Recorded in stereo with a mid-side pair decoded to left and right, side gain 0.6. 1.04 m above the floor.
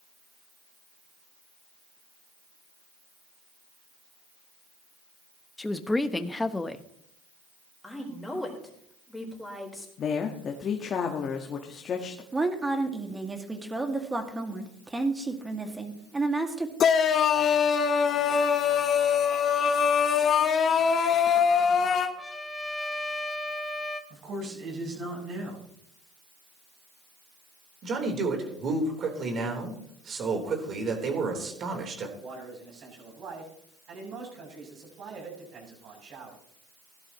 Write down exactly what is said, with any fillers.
She was breathing heavily. I know it, replied... There, the three travelers were to stretch... One autumn evening, as we drove the flock homeward, ten sheep were missing, and the master... Of course, it is not now. Johnny Dewett moved quickly now, so quickly that they were astonished at... Water is an essential of life, and in most countries the supply of it depends upon showers.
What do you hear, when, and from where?
5.6 s a woman speaking: 10° left, 1.0 m
7.8 s a woman speaking: 5° left, 4 m
10.0 s a woman speaking: 45° left, 1.4 m
12.3 s a woman speaking: 15° right, 2 m
16.8 s a shout: 45° left, 1.1 m
22.2 s a trumpet: 10° left, 2.0 m
24.1 s a man speaking: 55° right, 7.5 m
27.8 s a man speaking: 45° right, 3.5 m
32.2 s a man speaking: 55° right, 7.5 m